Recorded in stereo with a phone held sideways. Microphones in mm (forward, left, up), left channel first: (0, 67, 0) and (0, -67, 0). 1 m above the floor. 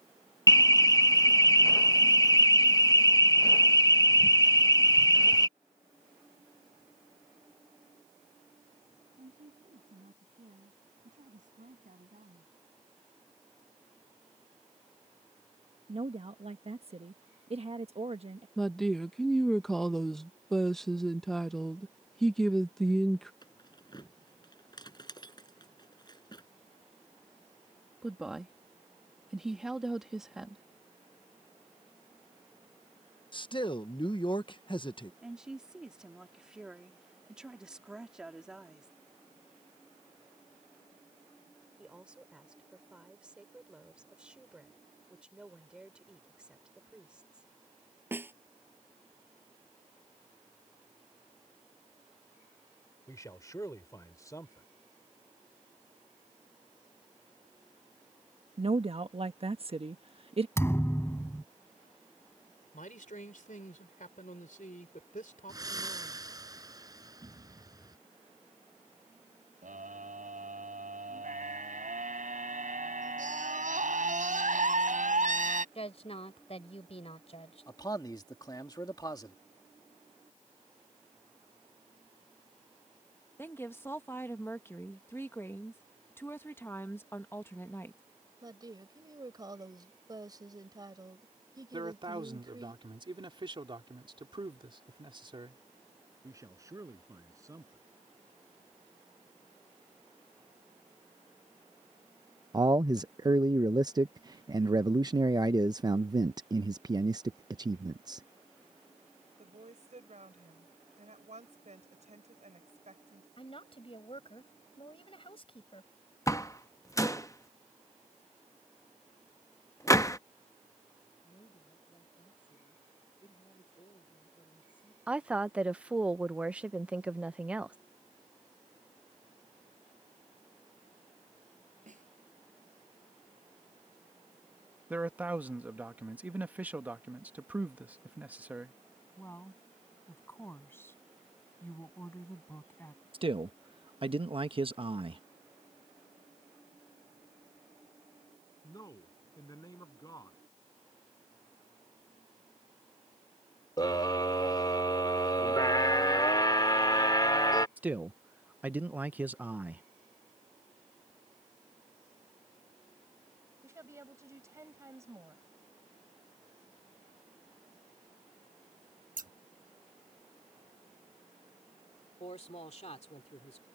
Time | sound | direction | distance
0.5 | an alarm | 25° left (ahead or behind) | ?
9.2 | a woman speaking | 75° right (ahead or behind) | ?
15.9 | a woman speaking | 50° right (ahead or behind) | ?
18.6 | a woman speaking | centre (ahead or behind) | ?
23.4 | keys jangling | 30° left (ahead or behind) | ?
28.0 | a woman speaking | 5° right (ahead or behind) | ?
33.3 | a man speaking | 35° left (ahead or behind) | ?
35.2 | a woman speaking | 5° right (ahead or behind) | ?
41.8 | a woman speaking | 10° right (ahead or behind) | ?
48.1 | a snare drum | 15° right (ahead or behind) | ?
53.1 | a man speaking | 25° left (ahead or behind) | ?
58.6 | a woman speaking | 45° right (ahead or behind) | ?
60.6 | a thud | 20° left (ahead or behind) | ?
62.7 | a man speaking | 75° left (ahead or behind) | ?
65.5 | breathing | 25° right (ahead or behind) | ?
69.6 | a scream | 70° right (ahead or behind) | ?
75.8 | a woman speaking | 50° left (ahead or behind) | ?
77.7 | a man speaking | 30° left (ahead or behind) | ?
83.4 | a woman speaking | 15° left (ahead or behind) | ?
88.4 | a woman speaking | 30° right (ahead or behind) | ?
91.7 | a man speaking | 35° right (ahead or behind) | ?
96.2 | a man speaking | 25° right (ahead or behind) | ?
102.5 | a man speaking | 30° right (ahead or behind) | ?
109.4 | a woman speaking | 60° right (ahead or behind) | ?
113.4 | a woman speaking | 45° left (ahead or behind) | ?
116.3 | a door slam | 25° left (ahead or behind) | ?
121.2 | a woman speaking | 35° left (ahead or behind) | ?
125.1 | a woman speaking | 10° right (ahead or behind) | ?
131.9 | a snare drum | 65° right (ahead or behind) | ?
134.9 | a man speaking | 10° right (ahead or behind) | ?
139.2 | a woman speaking | 15° left (ahead or behind) | ?
143.1 | a man speaking | 40° right (ahead or behind) | ?
148.6 | a man speaking | 25° left (ahead or behind) | ?
153.8 | a scream | 30° left (ahead or behind) | ?
157.8 | a man speaking | 10° right (ahead or behind) | ?
163.6 | a woman speaking | 20° right (ahead or behind) | ?
169.2 | scissors | 80° right | ?
172.2 | a man speaking | 55° left (ahead or behind) | ?